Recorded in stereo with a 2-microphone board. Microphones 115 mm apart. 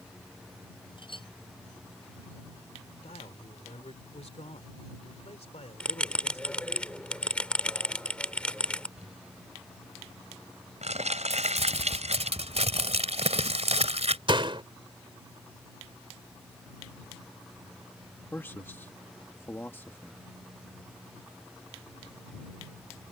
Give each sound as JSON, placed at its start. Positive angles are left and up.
{"t": 1.0, "sound": "a clink", "side_deg": 45}
{"t": 3.0, "sound": "a man speaking", "side_deg": 70}
{"t": 5.8, "sound": "a bell", "side_deg": 10}
{"t": 9.0, "sound": "crumpling", "side_deg": -80}
{"t": 11.3, "sound": "crumpling", "side_deg": -70}
{"t": 14.3, "sound": "a door slam", "side_deg": -50}
{"t": 18.3, "sound": "a man speaking", "side_deg": 20}